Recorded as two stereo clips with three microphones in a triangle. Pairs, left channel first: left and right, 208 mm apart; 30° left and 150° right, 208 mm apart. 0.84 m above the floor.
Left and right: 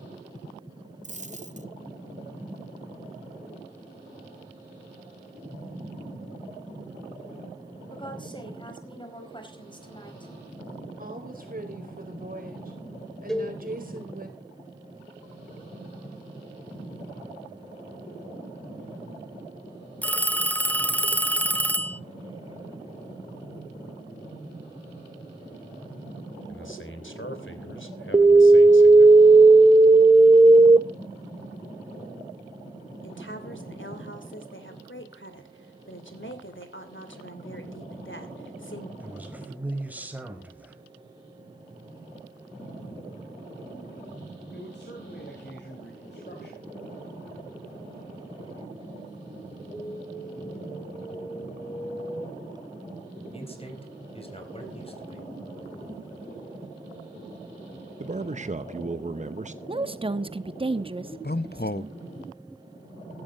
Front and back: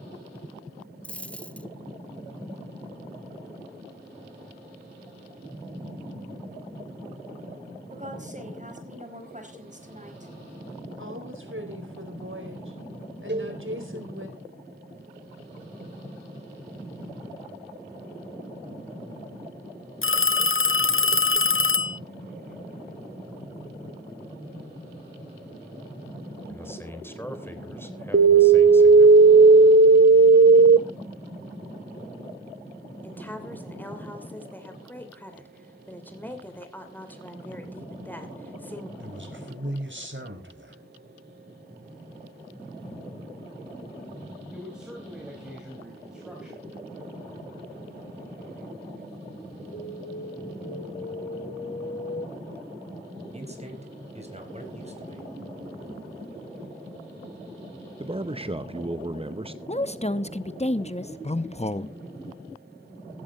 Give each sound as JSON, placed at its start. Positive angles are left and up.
{"t": 1.0, "sound": "a dropped coin", "azimuth_deg": -50, "distance_m": 1.0}
{"t": 7.9, "sound": "a woman speaking", "azimuth_deg": 160, "distance_m": 5.0}
{"t": 11.0, "sound": "a woman speaking", "azimuth_deg": -135, "distance_m": 4.5}
{"t": 13.3, "sound": "a cowbell", "azimuth_deg": 180, "distance_m": 2.5}
{"t": 20.0, "sound": "a phone ringing", "azimuth_deg": 10, "distance_m": 0.5}
{"t": 26.5, "sound": "a man speaking", "azimuth_deg": 110, "distance_m": 3.0}
{"t": 28.1, "sound": "an alarm", "azimuth_deg": -160, "distance_m": 1.0}
{"t": 33.0, "sound": "a woman speaking", "azimuth_deg": 110, "distance_m": 3.0}
{"t": 39.0, "sound": "a man speaking", "azimuth_deg": -175, "distance_m": 4.5}
{"t": 44.5, "sound": "a man speaking", "azimuth_deg": 125, "distance_m": 4.0}
{"t": 49.7, "sound": "an alarm", "azimuth_deg": 15, "distance_m": 2.5}
{"t": 53.3, "sound": "a man speaking", "azimuth_deg": 155, "distance_m": 4.0}
{"t": 58.0, "sound": "a man speaking", "azimuth_deg": -110, "distance_m": 0.7}
{"t": 59.7, "sound": "a woman speaking", "azimuth_deg": -30, "distance_m": 1.0}
{"t": 61.2, "sound": "a man speaking", "azimuth_deg": 80, "distance_m": 0.5}